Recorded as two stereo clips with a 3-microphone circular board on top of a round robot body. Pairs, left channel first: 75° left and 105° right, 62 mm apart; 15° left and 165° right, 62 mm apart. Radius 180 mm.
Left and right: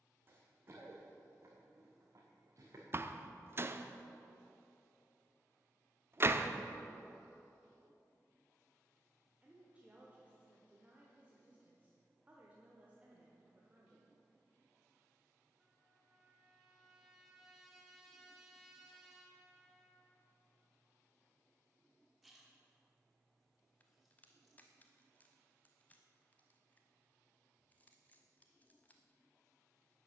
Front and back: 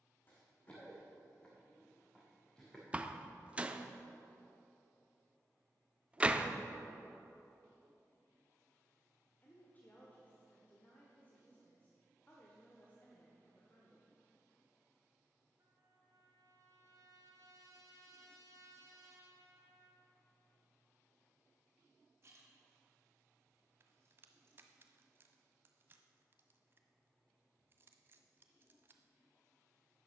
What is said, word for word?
Eminent geologists have denied its existence. Others no less eminent have affirmed it.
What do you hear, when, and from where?
0.3 s running footsteps: 45° right, 2.0 m; by 2.8 s 65° right, 3 m
2.9 s a door slam: 105° right, 0.8 m
9.4 s a woman speaking: 40° right, 1.6 m
15.6 s a trumpet: 170° left, 2.5 m
22.2 s a splash: 165° left, 2 m
23.8 s a crack: 140° left, 0.5 m